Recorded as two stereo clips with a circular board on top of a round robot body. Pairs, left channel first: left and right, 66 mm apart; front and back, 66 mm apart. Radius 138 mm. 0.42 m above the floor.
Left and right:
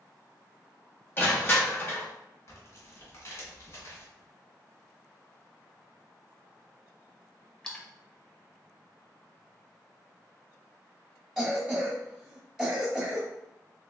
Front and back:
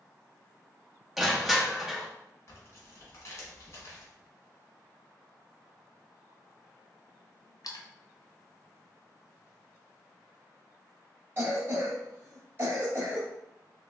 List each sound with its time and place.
1.2 s crushing: 95° left, 1.4 m
2.5 s tearing paper: 50° left, 1.8 m
7.6 s a splash: 15° left, 0.8 m
11.4 s a cough: 165° right, 1.4 m